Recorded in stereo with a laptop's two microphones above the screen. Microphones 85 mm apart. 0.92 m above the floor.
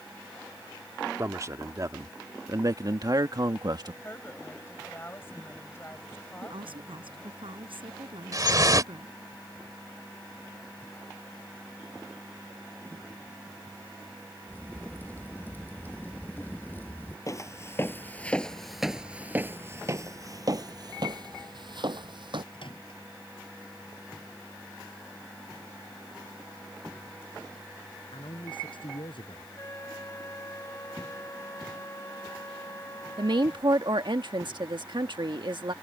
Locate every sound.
1.2 s a man speaking: 35° right (ahead or behind); by 3.9 s 55° right (ahead or behind)
4.0 s a woman speaking: 25° left (ahead or behind)
6.4 s a woman speaking: 85° right
8.3 s dripping: 45° right (ahead or behind)
14.5 s a crack: 20° left (ahead or behind)
17.3 s footsteps: 40° left (ahead or behind); by 22.4 s 65° right (ahead or behind)
22.5 s a microwave: 75° left (ahead or behind)
28.1 s a man speaking: 75° left (ahead or behind)
29.6 s a flute: 35° left (ahead or behind)
33.2 s a woman speaking: 65° right (ahead or behind)